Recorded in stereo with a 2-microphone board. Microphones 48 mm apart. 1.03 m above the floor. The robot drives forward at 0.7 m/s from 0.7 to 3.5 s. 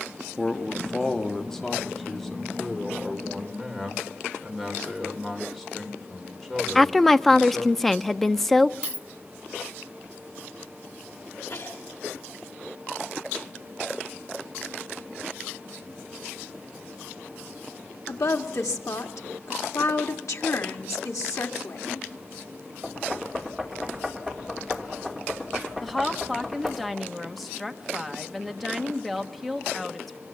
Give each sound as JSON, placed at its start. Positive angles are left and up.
{"t": 0.4, "sound": "a man speaking", "side_deg": 10, "distance_m": 1.7}
{"t": 6.8, "sound": "a woman speaking", "side_deg": 5, "distance_m": 0.5}
{"t": 8.8, "sound": "a dropped coin", "side_deg": -20, "distance_m": 1.7}
{"t": 11.4, "sound": "a sneeze", "side_deg": 70, "distance_m": 9.0}
{"t": 18.1, "sound": "a woman speaking", "side_deg": 80, "distance_m": 2.0}
{"t": 22.8, "sound": "knocking", "side_deg": 5, "distance_m": 3.0}
{"t": 25.8, "sound": "a woman speaking", "side_deg": 0, "distance_m": 1.2}